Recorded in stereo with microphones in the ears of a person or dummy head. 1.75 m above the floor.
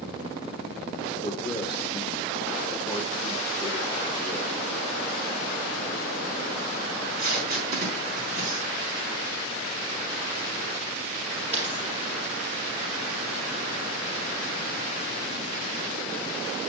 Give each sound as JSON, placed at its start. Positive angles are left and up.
{"t": 1.2, "sound": "a man speaking", "side_deg": 30, "distance_m": 3.5}
{"t": 6.9, "sound": "tape being pulled", "side_deg": -50, "distance_m": 3.5}
{"t": 11.5, "sound": "a dropped coin", "side_deg": -25, "distance_m": 4.0}